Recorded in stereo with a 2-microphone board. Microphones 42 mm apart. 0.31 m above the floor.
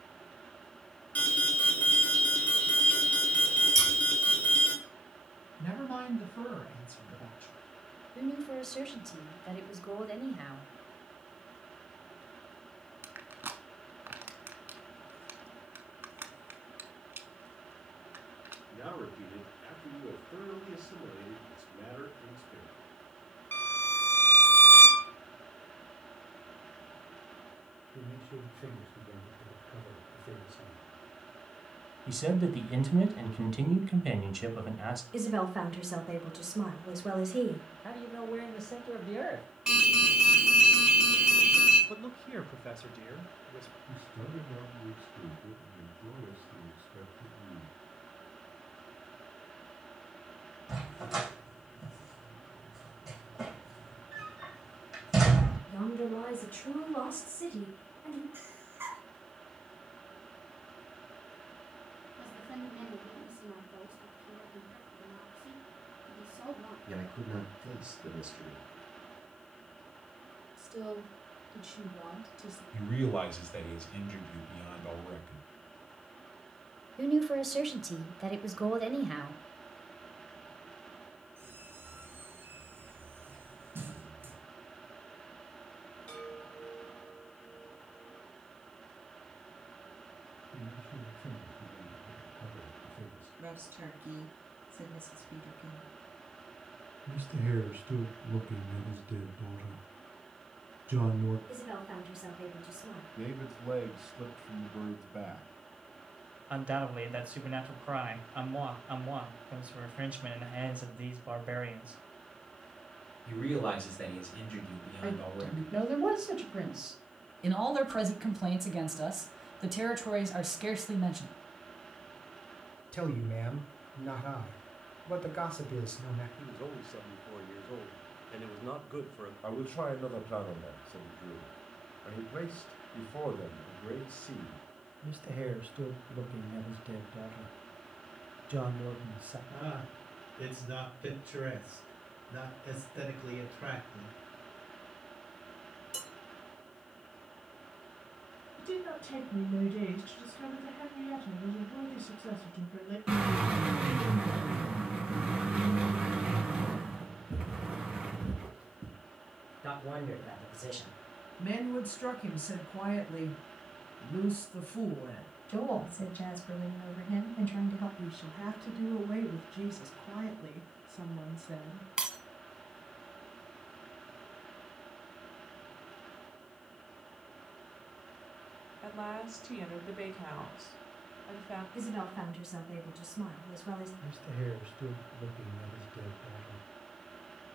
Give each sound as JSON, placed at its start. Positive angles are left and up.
{"t": 1.1, "sound": "an alarm", "side_deg": 40, "distance_m": 1.9}
{"t": 3.8, "sound": "scissors", "side_deg": 10, "distance_m": 4.0}
{"t": 5.6, "sound": "a woman speaking", "side_deg": 45, "distance_m": 2.5}
{"t": 8.2, "sound": "a woman speaking", "side_deg": 10, "distance_m": 1.1}
{"t": 13.0, "sound": "crushing", "side_deg": -80, "distance_m": 0.8}
{"t": 18.7, "sound": "a man speaking", "side_deg": -10, "distance_m": 4.5}
{"t": 23.5, "sound": "a violin", "side_deg": 70, "distance_m": 0.6}
{"t": 27.9, "sound": "a man speaking", "side_deg": -10, "distance_m": 4.5}
{"t": 32.1, "sound": "a man speaking", "side_deg": -5, "distance_m": 1.2}
{"t": 35.1, "sound": "a woman speaking", "side_deg": -5, "distance_m": 1.5}
{"t": 37.8, "sound": "a man speaking", "side_deg": 15, "distance_m": 1.0}
{"t": 39.7, "sound": "an alarm", "side_deg": -15, "distance_m": 5.0}
{"t": 41.9, "sound": "a man speaking", "side_deg": 20, "distance_m": 0.9}
{"t": 43.9, "sound": "a man speaking", "side_deg": -45, "distance_m": 2.5}
{"t": 50.7, "sound": "a dog barking", "side_deg": -5, "distance_m": 4.0}
{"t": 55.7, "sound": "a woman speaking", "side_deg": 45, "distance_m": 2.0}
{"t": 58.3, "sound": "breathing", "side_deg": -65, "distance_m": 3.0}
{"t": 62.2, "sound": "a woman speaking", "side_deg": -25, "distance_m": 3.5}
{"t": 66.9, "sound": "a man speaking", "side_deg": -25, "distance_m": 2.5}
{"t": 70.6, "sound": "a woman speaking", "side_deg": -10, "distance_m": 1.2}
{"t": 72.7, "sound": "a man speaking", "side_deg": 35, "distance_m": 1.5}
{"t": 77.0, "sound": "a woman speaking", "side_deg": 5, "distance_m": 1.0}
{"t": 81.4, "sound": "a squeak", "side_deg": -85, "distance_m": 1.6}
{"t": 86.1, "sound": "a chime", "side_deg": 25, "distance_m": 3.0}
{"t": 90.5, "sound": "a man speaking", "side_deg": 45, "distance_m": 2.0}
{"t": 93.4, "sound": "a woman speaking", "side_deg": -70, "distance_m": 3.0}
{"t": 97.1, "sound": "a man speaking", "side_deg": -55, "distance_m": 2.0}
{"t": 101.5, "sound": "a woman speaking", "side_deg": -15, "distance_m": 4.5}
{"t": 103.2, "sound": "a man speaking", "side_deg": -5, "distance_m": 1.3}
{"t": 106.5, "sound": "a man speaking", "side_deg": -35, "distance_m": 1.1}
{"t": 113.3, "sound": "a man speaking", "side_deg": 30, "distance_m": 3.5}
{"t": 115.0, "sound": "a woman speaking", "side_deg": -15, "distance_m": 1.7}
{"t": 117.4, "sound": "a man speaking", "side_deg": -5, "distance_m": 1.6}
{"t": 122.9, "sound": "a man speaking", "side_deg": 30, "distance_m": 1.4}
{"t": 126.4, "sound": "a man speaking", "side_deg": 15, "distance_m": 0.9}
{"t": 129.4, "sound": "a man speaking", "side_deg": 40, "distance_m": 1.1}
{"t": 135.0, "sound": "a man speaking", "side_deg": -40, "distance_m": 1.1}
{"t": 139.5, "sound": "a man speaking", "side_deg": -30, "distance_m": 3.5}
{"t": 145.9, "sound": "dishes clattering", "side_deg": -15, "distance_m": 4.5}
{"t": 148.6, "sound": "a woman speaking", "side_deg": 40, "distance_m": 3.5}
{"t": 153.1, "sound": "a drill", "side_deg": -15, "distance_m": 3.5}
{"t": 159.6, "sound": "a man speaking", "side_deg": 5, "distance_m": 4.0}
{"t": 161.4, "sound": "a woman speaking", "side_deg": 50, "distance_m": 2.0}
{"t": 165.5, "sound": "a woman speaking", "side_deg": 50, "distance_m": 1.8}
{"t": 168.0, "sound": "a woman speaking", "side_deg": -5, "distance_m": 2.0}
{"t": 172.0, "sound": "breaking glass", "side_deg": -20, "distance_m": 1.4}
{"t": 178.8, "sound": "a woman speaking", "side_deg": 5, "distance_m": 1.4}
{"t": 181.7, "sound": "a woman speaking", "side_deg": -15, "distance_m": 2.0}
{"t": 184.0, "sound": "a man speaking", "side_deg": -30, "distance_m": 1.2}